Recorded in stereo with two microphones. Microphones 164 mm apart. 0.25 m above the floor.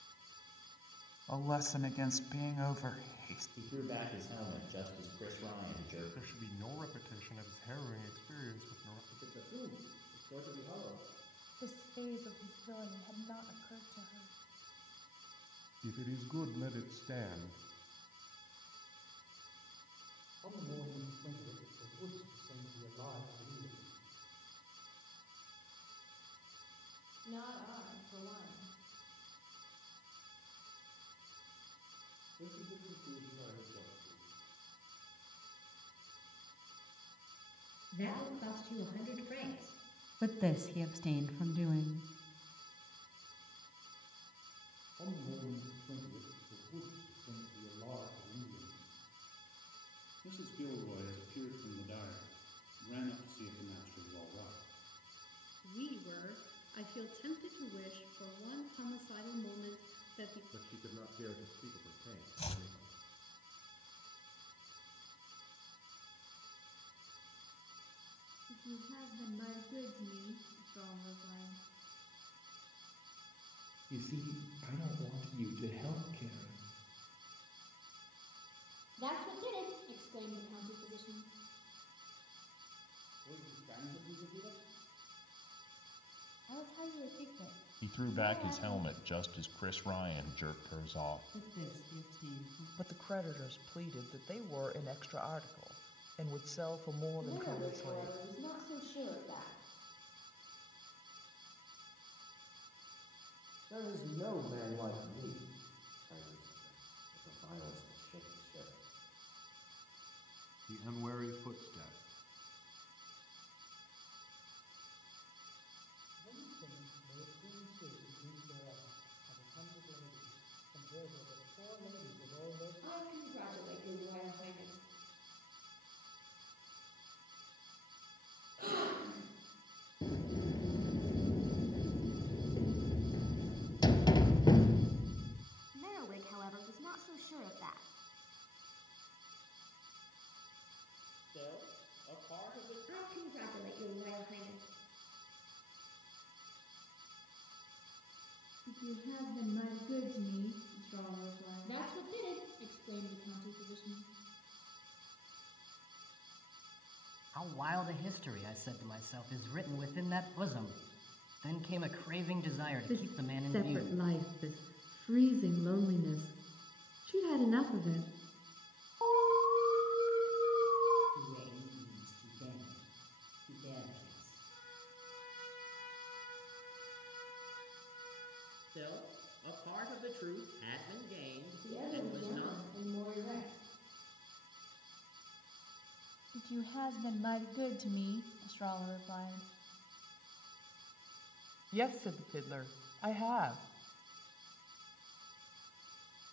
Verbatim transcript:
A lesson against being over hasty. He threw back his helmet just as Chris Ryan jerked. There should be no repetition of his harrowing experience with Nora. If it's a fluke, it's going to be hollow. This phase of his villainy had not occurred to her. If it is good, let it stand. On the morning of the twentieth, the woods seemed to be alive with England. Not I, for one. This is the conclusion I have jumped to. That will cost you a hundred francs. But this he abstained from doing. On the morning of the twentieth, the woods seemed to be alive with England. Missus Gilroy has appeared from the dark. Ran up to see if the master was all right. We were. I feel tempted to wish for one homicidal moment that the... But she could not dare to speak of her pain to anyone. You have been very good to me, Strong replied. You see, I don't want you to help Karen. That's what did it, exclaimed the county physician. Were you trying to do it? I'll tell you a secret. He threw back his helmet just as Chris Ryan jerked hers off. With this, he abstained. But the creditors pleaded that they were an extra article and would sell for more than Conrad's slave. I was not so sure of that. There is no man like me, cried Lucifer, with the violence that shook the ship. The unwary footstep. When you think they clean suit between thereof of a hundred ladies, compared with the four ladies of all those... I congratulate your Royal Highness. Merriwig, however, was not so sure of that. Still, a part of the... I congratulate your Royal Highness. You have been mighty good to me, Strong replied. That's what did it, exclaimed the county physician. How wild a history, I said to myself, is written within that bosom. Then came a craving desire to this keep the man in view. This separate life, this freezing loneliness. She'd had enough of it. To reign means to bend, to bear things. Still, a part of the truth had been gained, yeah, and was not and more erect. But you has been mighty good to me, Estralla replied. Yes, said the fiddler, I have.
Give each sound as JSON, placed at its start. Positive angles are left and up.
{"t": 1.3, "sound": "a woman speaking", "side_deg": 20, "distance_m": 1.4}
{"t": 3.6, "sound": "a man speaking", "side_deg": -20, "distance_m": 7.0}
{"t": 6.2, "sound": "a man speaking", "side_deg": 10, "distance_m": 1.8}
{"t": 9.1, "sound": "a man speaking", "side_deg": -30, "distance_m": 5.0}
{"t": 11.6, "sound": "a woman speaking", "side_deg": 20, "distance_m": 1.6}
{"t": 15.8, "sound": "a man speaking", "side_deg": -25, "distance_m": 1.1}
{"t": 20.4, "sound": "a man speaking", "side_deg": -30, "distance_m": 9.5}
{"t": 27.2, "sound": "a woman speaking", "side_deg": -10, "distance_m": 10.0}
{"t": 32.4, "sound": "a man speaking", "side_deg": -55, "distance_m": 8.5}
{"t": 37.9, "sound": "a woman speaking", "side_deg": 65, "distance_m": 5.5}
{"t": 40.2, "sound": "a woman speaking", "side_deg": -5, "distance_m": 1.2}
{"t": 45.0, "sound": "a man speaking", "side_deg": -10, "distance_m": 6.5}
{"t": 50.2, "sound": "a man speaking", "side_deg": 60, "distance_m": 6.0}
{"t": 55.6, "sound": "a woman speaking", "side_deg": 55, "distance_m": 2.5}
{"t": 60.5, "sound": "a man speaking", "side_deg": -5, "distance_m": 2.5}
{"t": 62.4, "sound": "chopping", "side_deg": 40, "distance_m": 1.0}
{"t": 68.5, "sound": "a woman speaking", "side_deg": 0, "distance_m": 2.5}
{"t": 73.9, "sound": "a man speaking", "side_deg": -15, "distance_m": 5.5}
{"t": 79.0, "sound": "a woman speaking", "side_deg": -25, "distance_m": 7.5}
{"t": 83.2, "sound": "a man speaking", "side_deg": -25, "distance_m": 6.0}
{"t": 86.5, "sound": "a woman speaking", "side_deg": 40, "distance_m": 1.7}
{"t": 87.8, "sound": "a man speaking", "side_deg": 35, "distance_m": 1.1}
{"t": 91.3, "sound": "a woman speaking", "side_deg": 45, "distance_m": 2.5}
{"t": 92.8, "sound": "a woman speaking", "side_deg": 0, "distance_m": 0.9}
{"t": 97.2, "sound": "a woman speaking", "side_deg": 40, "distance_m": 9.5}
{"t": 103.7, "sound": "a man speaking", "side_deg": -20, "distance_m": 8.5}
{"t": 110.7, "sound": "a man speaking", "side_deg": -5, "distance_m": 1.9}
{"t": 116.2, "sound": "a man speaking", "side_deg": 25, "distance_m": 9.5}
{"t": 122.8, "sound": "a woman speaking", "side_deg": -75, "distance_m": 8.5}
{"t": 128.6, "sound": "a gasp", "side_deg": -65, "distance_m": 6.5}
{"t": 130.0, "sound": "a sliding door", "side_deg": 25, "distance_m": 1.3}
{"t": 135.7, "sound": "a woman speaking", "side_deg": -15, "distance_m": 2.0}
{"t": 141.3, "sound": "a man speaking", "side_deg": 45, "distance_m": 5.5}
{"t": 142.9, "sound": "a woman speaking", "side_deg": -80, "distance_m": 4.5}
{"t": 148.7, "sound": "a woman speaking", "side_deg": 50, "distance_m": 3.0}
{"t": 151.7, "sound": "a woman speaking", "side_deg": 35, "distance_m": 4.0}
{"t": 157.3, "sound": "a man speaking", "side_deg": -10, "distance_m": 1.7}
{"t": 162.9, "sound": "a woman speaking", "side_deg": -10, "distance_m": 3.0}
{"t": 169.0, "sound": "an alarm", "side_deg": -25, "distance_m": 3.5}
{"t": 171.2, "sound": "a man speaking", "side_deg": -65, "distance_m": 8.0}
{"t": 174.5, "sound": "a trumpet", "side_deg": 35, "distance_m": 9.0}
{"t": 178.8, "sound": "a man speaking", "side_deg": -65, "distance_m": 3.0}
{"t": 181.6, "sound": "a woman speaking", "side_deg": -25, "distance_m": 9.0}
{"t": 186.3, "sound": "a woman speaking", "side_deg": 30, "distance_m": 1.3}
{"t": 191.7, "sound": "a woman speaking", "side_deg": -10, "distance_m": 1.0}